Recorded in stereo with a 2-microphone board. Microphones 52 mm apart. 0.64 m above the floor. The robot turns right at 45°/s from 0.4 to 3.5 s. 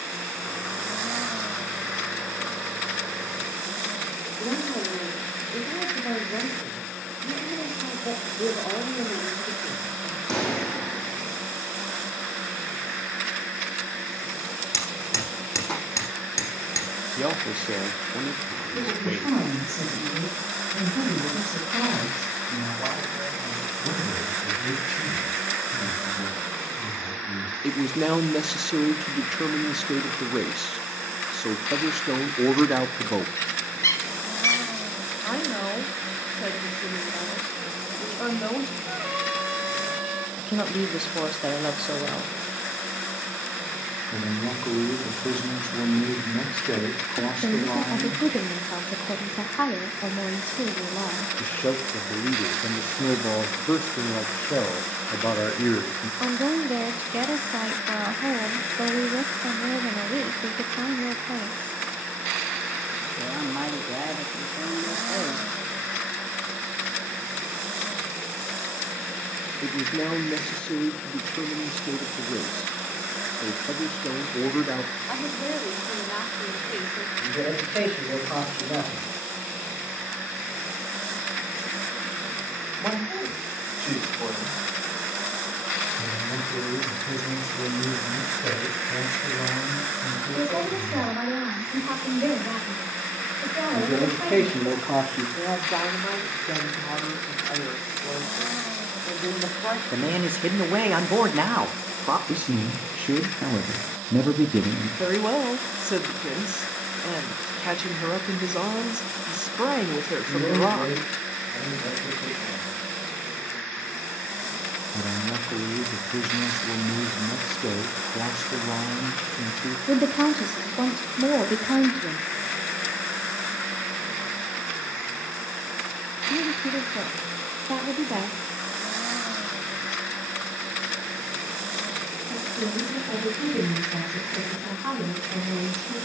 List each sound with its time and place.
4.4 s a woman speaking: 40° left (ahead or behind), 1.5 m
10.3 s a pop: 10° left (ahead or behind), 4 m
14.7 s hammering: 80° left, 2.5 m
17.2 s a man speaking: 20° right (ahead or behind), 0.7 m
18.7 s a woman speaking: 75° right (ahead or behind), 4 m
22.5 s a man speaking: 80° right, 5 m
23.8 s a man speaking: 5° left (ahead or behind), 3.5 m
27.6 s a man speaking: 10° right (ahead or behind), 0.6 m
33.4 s a bird: 75° left (ahead or behind), 1.5 m
35.2 s a woman speaking: 15° left (ahead or behind), 1.1 m
38.9 s a trumpet: 30° right (ahead or behind), 1.7 m
40.4 s a woman speaking: 15° right (ahead or behind), 0.7 m
44.1 s a man speaking: 20° left (ahead or behind), 1.2 m
47.2 s a woman speaking: 35° left (ahead or behind), 0.8 m
51.4 s a man speaking: 40° left (ahead or behind), 0.7 m
56.2 s a woman speaking: 35° right (ahead or behind), 0.6 m
63.2 s a man speaking: 15° right (ahead or behind), 0.8 m
69.6 s a man speaking: 20° left (ahead or behind), 0.5 m
75.1 s a woman speaking: 25° left (ahead or behind), 1.1 m
77.2 s a man speaking: 20° right (ahead or behind), 2.5 m
82.8 s a man speaking: 30° right (ahead or behind), 2.5 m
86.0 s a man speaking: 70° left (ahead or behind), 3.5 m
90.3 s a woman speaking: 40° right (ahead or behind), 3 m
93.7 s a man speaking: 5° right (ahead or behind), 1.1 m
95.4 s a woman speaking: 25° left (ahead or behind), 1.1 m
99.9 s a man speaking: 40° right (ahead or behind), 0.8 m
102.3 s a man speaking: 30° right (ahead or behind), 0.7 m
105.0 s a woman speaking: 15° right (ahead or behind), 0.7 m
110.3 s a man speaking: 70° left (ahead or behind), 3 m
114.9 s a man speaking: 5° right (ahead or behind), 0.7 m
119.9 s a woman speaking: 20° right (ahead or behind), 1.0 m
126.3 s a woman speaking: 30° right (ahead or behind), 0.8 m
132.3 s a woman speaking: 85° right, 5 m